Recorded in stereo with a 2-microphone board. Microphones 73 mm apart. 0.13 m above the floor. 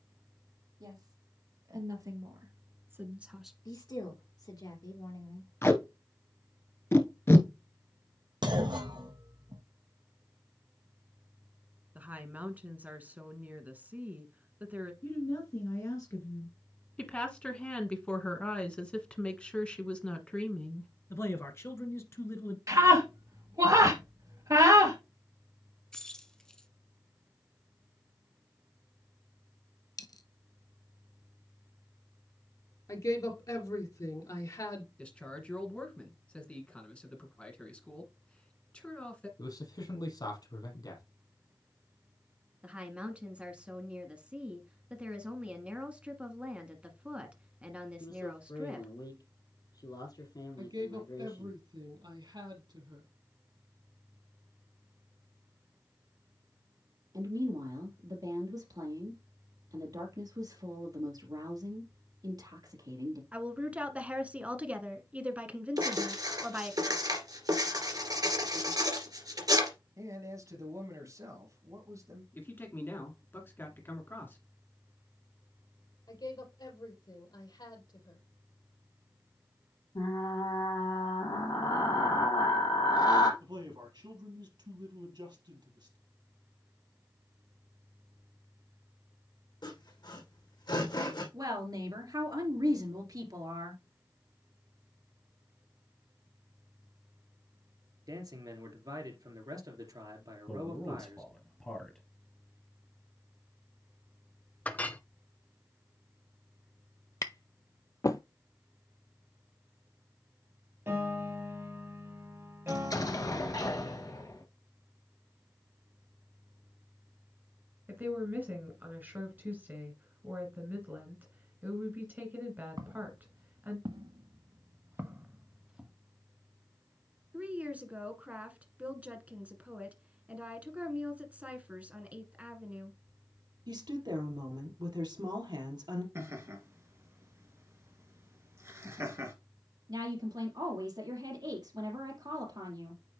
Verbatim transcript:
Yes. And nothing more, said Natasha. Be still, said Jackie warningly. The high mountains are so near the sea that there... You do nothing I ask of you. She passed her hand before her eyes as if to make sure she was not dreaming. The play of our children is too little... Ah! Wah! Ah! I gave up everything I had. Discharge your old workman, says the economist of the proprietary school. Turn off that... It was sufficiently soft to prevent death. The high mountains are so near the sea that there is only a narrow strip of land at the foot, and on this narrow so strip... Weak. She lost her family. I gave up everything I had to her. And meanwhile, the band was playing, and the darkness was full of the most rousing, intoxicating... I will root out the heresy altogether, either by convincing her or by... And as to the woman herself, what was the... If you take me now, Buck's got to come across. I gave up everything I had to her. The play of our children is too little adjusted to this. Well, neighbor, how unreasonable people are. Dancing men were divided from the rest of the tribe by a the row of fires. Falling apart. If they were missing on a Shrove Tuesday or at the Midland, it would be taken in bad part. And three years ago, Kraft, Bill Judkins, a poet, and I took our meals at Cypher's on eighth Avenue. He stood there a moment with her small hands on... Now you complain always that your head aches whenever I call upon you.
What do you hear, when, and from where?
0.8 s a woman speaking: 60° right (ahead or behind), 4.5 m; by 3.5 s 5° left (ahead or behind), 1.4 m
3.6 s a woman speaking: 55° left (ahead or behind), 3 m
5.6 s tape being pulled: 35° left (ahead or behind), 1.1 m
8.4 s a clunk: 75° right (ahead or behind), 1.3 m
11.9 s a woman speaking: 20° right (ahead or behind), 1.2 m
15.0 s a woman speaking: 45° left (ahead or behind), 2 m
17.0 s a woman speaking: 15° left (ahead or behind), 1.4 m
21.1 s a man speaking: 35° left (ahead or behind), 1.6 m
22.7 s a scream: 45° right (ahead or behind), 2.5 m
25.9 s keys jangling: 10° left (ahead or behind), 0.8 m
30.0 s a dropped coin: 55° left (ahead or behind), 0.6 m
32.9 s a woman speaking: 50° left (ahead or behind), 2.5 m
35.0 s a man speaking: 15° left (ahead or behind), 1.8 m
39.4 s a man speaking: 60° left (ahead or behind), 3.5 m
42.6 s a woman speaking: 15° right (ahead or behind), 1.3 m
48.0 s a man speaking: 60° left (ahead or behind), 4.5 m
50.6 s a woman speaking: 65° right (ahead or behind), 3 m
57.1 s a woman speaking: 55° right (ahead or behind), 3.5 m
63.3 s a woman speaking: 15° right (ahead or behind), 1.1 m
65.8 s writing: 55° right (ahead or behind), 2.5 m
70.0 s a man speaking: 45° right (ahead or behind), 3.5 m
72.3 s a man speaking: 30° left (ahead or behind), 2.0 m
76.1 s a woman speaking: 65° left (ahead or behind), 3.5 m
80.0 s frying: 70° left (ahead or behind), 4 m
83.4 s a man speaking: 70° right (ahead or behind), 4.5 m
89.6 s sawing: 75° left (ahead or behind), 3 m
91.3 s a woman speaking: 55° right (ahead or behind), 2.5 m
98.1 s a man speaking: 55° right (ahead or behind), 2.5 m
100.5 s a man speaking: 10° left (ahead or behind), 2 m
104.7 s a clink: 20° left (ahead or behind), 0.7 m
107.2 s tapping: 45° left (ahead or behind), 0.5 m
110.9 s a piano: 35° right (ahead or behind), 2.5 m
112.7 s an explosion: 55° left (ahead or behind), 1.3 m
117.9 s a woman speaking: 25° right (ahead or behind), 1.9 m
122.8 s footsteps: 55° right (ahead or behind), 1.5 m; by 125.9 s 5° right (ahead or behind), 1.6 m
127.3 s a woman speaking: 20° right (ahead or behind), 1.3 m
133.7 s a woman speaking: 65° right (ahead or behind), 2.5 m
136.2 s laughter: 35° right (ahead or behind), 2.5 m
139.9 s a woman speaking: 60° right (ahead or behind), 4 m